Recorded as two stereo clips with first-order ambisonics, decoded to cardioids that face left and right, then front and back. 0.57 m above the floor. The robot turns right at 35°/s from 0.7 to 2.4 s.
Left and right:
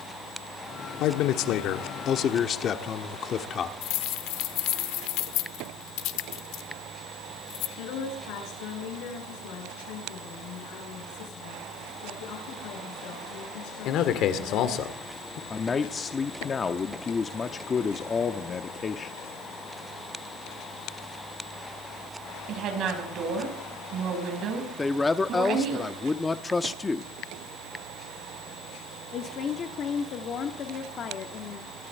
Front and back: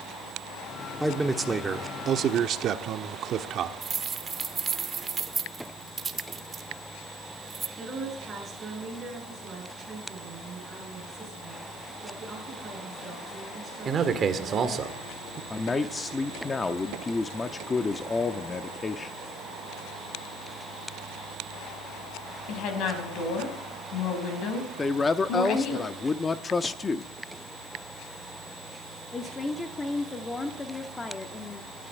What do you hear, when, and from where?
1.0 s a man speaking: 90° left, 1.0 m; by 3.7 s 135° left, 1.0 m
3.8 s keys jangling: 110° left, 0.8 m
7.8 s a woman speaking: 105° left, 7.5 m
13.8 s a man speaking: 120° left, 1.7 m
15.5 s a man speaking: 55° left, 0.6 m
22.5 s a woman speaking: 40° right, 4.5 m
24.8 s a man speaking: 40° left, 0.6 m
29.1 s a woman speaking: 65° left, 1.0 m